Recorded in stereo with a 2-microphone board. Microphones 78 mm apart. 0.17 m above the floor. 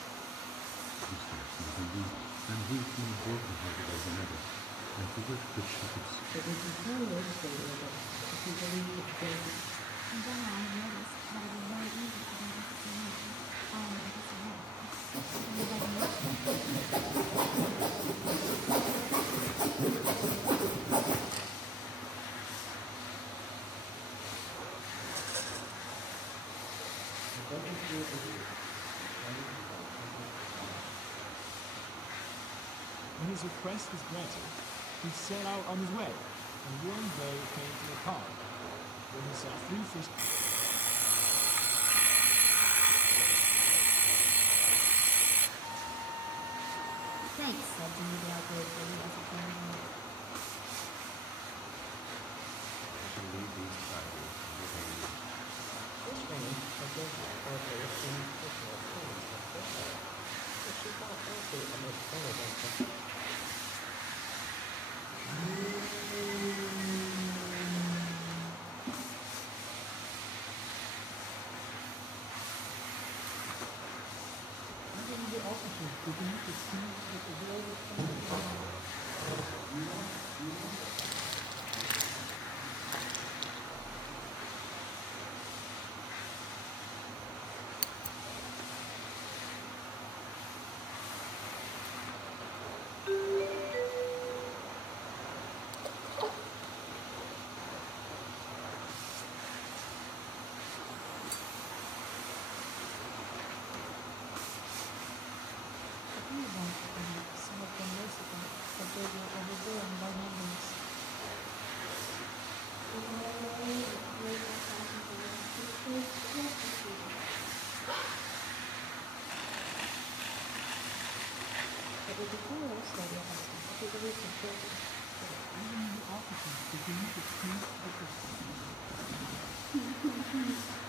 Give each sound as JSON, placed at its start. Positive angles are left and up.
{"t": 1.1, "sound": "a man speaking", "side_deg": 20, "distance_m": 1.3}
{"t": 6.3, "sound": "a woman speaking", "side_deg": -10, "distance_m": 4.5}
{"t": 10.1, "sound": "a woman speaking", "side_deg": -30, "distance_m": 1.4}
{"t": 15.1, "sound": "sawing", "side_deg": -70, "distance_m": 6.5}
{"t": 21.3, "sound": "a camera shutter", "side_deg": -80, "distance_m": 5.0}
{"t": 25.0, "sound": "a rattle", "side_deg": -30, "distance_m": 1.3}
{"t": 27.3, "sound": "a man speaking", "side_deg": -75, "distance_m": 6.5}
{"t": 33.2, "sound": "a man speaking", "side_deg": -5, "distance_m": 1.1}
{"t": 40.2, "sound": "an alarm clock", "side_deg": -25, "distance_m": 0.7}
{"t": 45.6, "sound": "a flute", "side_deg": -55, "distance_m": 3.0}
{"t": 47.4, "sound": "a woman speaking", "side_deg": -30, "distance_m": 2.5}
{"t": 53.0, "sound": "a man speaking", "side_deg": 15, "distance_m": 1.7}
{"t": 56.0, "sound": "a woman speaking", "side_deg": 15, "distance_m": 3.5}
{"t": 62.8, "sound": "a snare drum", "side_deg": 20, "distance_m": 1.1}
{"t": 65.1, "sound": "a blender", "side_deg": -25, "distance_m": 9.5}
{"t": 68.9, "sound": "a snare drum", "side_deg": -30, "distance_m": 5.5}
{"t": 74.9, "sound": "a man speaking", "side_deg": -65, "distance_m": 3.5}
{"t": 78.0, "sound": "a rattle", "side_deg": -60, "distance_m": 3.0}
{"t": 79.5, "sound": "a man speaking", "side_deg": -30, "distance_m": 8.5}
{"t": 81.0, "sound": "crumpling", "side_deg": -75, "distance_m": 4.0}
{"t": 87.8, "sound": "scissors", "side_deg": 15, "distance_m": 0.8}
{"t": 93.1, "sound": "a doorbell", "side_deg": -25, "distance_m": 2.0}
{"t": 95.7, "sound": "a splash", "side_deg": -70, "distance_m": 2.5}
{"t": 101.3, "sound": "tapping", "side_deg": -60, "distance_m": 1.3}
{"t": 106.2, "sound": "a woman speaking", "side_deg": -45, "distance_m": 3.5}
{"t": 112.9, "sound": "a woman speaking", "side_deg": -80, "distance_m": 8.0}
{"t": 117.8, "sound": "breathing", "side_deg": -20, "distance_m": 6.0}
{"t": 119.3, "sound": "chewing", "side_deg": -10, "distance_m": 6.5}
{"t": 122.1, "sound": "a woman speaking", "side_deg": -65, "distance_m": 3.5}
{"t": 125.5, "sound": "a man speaking", "side_deg": -30, "distance_m": 1.7}
{"t": 128.2, "sound": "writing", "side_deg": -35, "distance_m": 8.5}
{"t": 129.7, "sound": "laughter", "side_deg": 10, "distance_m": 3.0}